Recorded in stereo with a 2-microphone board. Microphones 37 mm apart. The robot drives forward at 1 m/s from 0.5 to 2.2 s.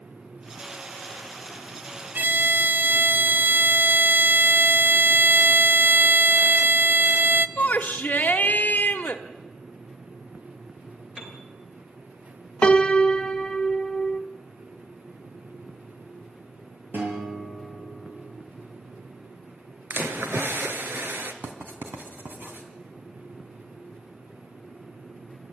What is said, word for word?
For shame!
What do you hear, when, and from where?
2.1 s a violin: 65° right (ahead or behind), 0.7 m; by 7.5 s 60° right (ahead or behind), 0.7 m
7.6 s a shout: 40° left (ahead or behind), 1.1 m
11.2 s a piano: 15° right (ahead or behind), 4 m
12.6 s a piano: 20° left (ahead or behind), 0.9 m
16.9 s a guitar: 60° right (ahead or behind), 6 m
19.9 s a splash: 85° right, 1.8 m
21.4 s writing: 70° right (ahead or behind), 3 m